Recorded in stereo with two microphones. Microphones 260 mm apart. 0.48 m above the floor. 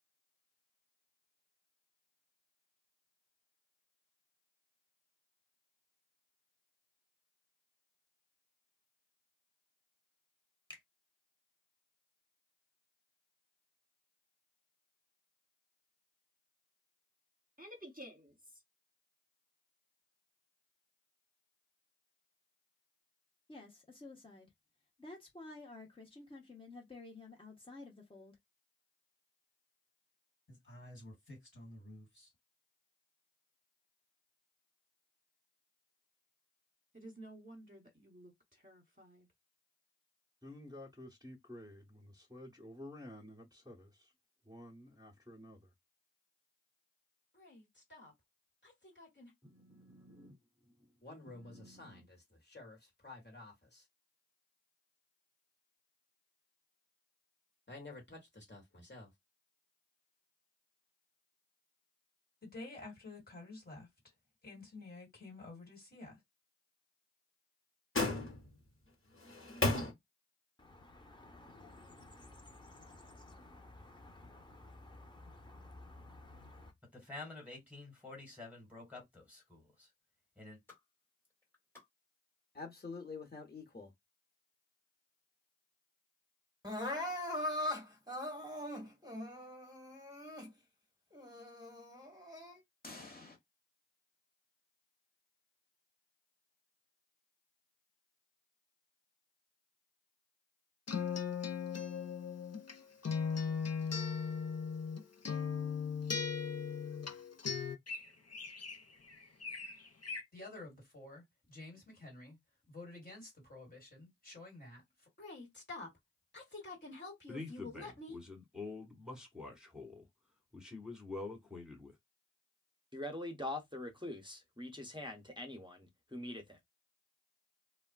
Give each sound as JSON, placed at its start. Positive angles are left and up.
{"t": 10.7, "sound": "a finger snap", "side_deg": 15, "distance_m": 0.8}
{"t": 17.6, "sound": "a woman speaking", "side_deg": -35, "distance_m": 0.8}
{"t": 23.5, "sound": "a woman speaking", "side_deg": 20, "distance_m": 0.8}
{"t": 30.5, "sound": "a man speaking", "side_deg": 45, "distance_m": 1.8}
{"t": 36.9, "sound": "a woman speaking", "side_deg": -35, "distance_m": 1.0}
{"t": 40.4, "sound": "a man speaking", "side_deg": -15, "distance_m": 0.7}
{"t": 47.3, "sound": "a woman speaking", "side_deg": 45, "distance_m": 1.6}
{"t": 49.4, "sound": "a phone buzzing", "side_deg": -15, "distance_m": 1.0}
{"t": 51.0, "sound": "a man speaking", "side_deg": 45, "distance_m": 1.5}
{"t": 57.7, "sound": "a man speaking", "side_deg": 45, "distance_m": 1.4}
{"t": 62.4, "sound": "a woman speaking", "side_deg": 40, "distance_m": 1.8}
{"t": 68.0, "sound": "a door slam", "side_deg": 55, "distance_m": 1.0}
{"t": 70.6, "sound": "a bird", "side_deg": 20, "distance_m": 0.5}
{"t": 76.8, "sound": "a man speaking", "side_deg": -5, "distance_m": 1.5}
{"t": 80.7, "sound": "a pop", "side_deg": 10, "distance_m": 1.7}
{"t": 82.5, "sound": "a man speaking", "side_deg": 40, "distance_m": 1.0}
{"t": 86.6, "sound": "crying", "side_deg": -15, "distance_m": 1.0}
{"t": 92.8, "sound": "a pop", "side_deg": 35, "distance_m": 1.1}
{"t": 100.9, "sound": "a guitar", "side_deg": 85, "distance_m": 0.5}
{"t": 107.9, "sound": "a bird", "side_deg": 75, "distance_m": 0.6}
{"t": 110.3, "sound": "a man speaking", "side_deg": 35, "distance_m": 2.0}
{"t": 115.2, "sound": "a woman speaking", "side_deg": 45, "distance_m": 1.5}
{"t": 117.3, "sound": "a man speaking", "side_deg": 0, "distance_m": 1.1}
{"t": 122.9, "sound": "a man speaking", "side_deg": -20, "distance_m": 0.7}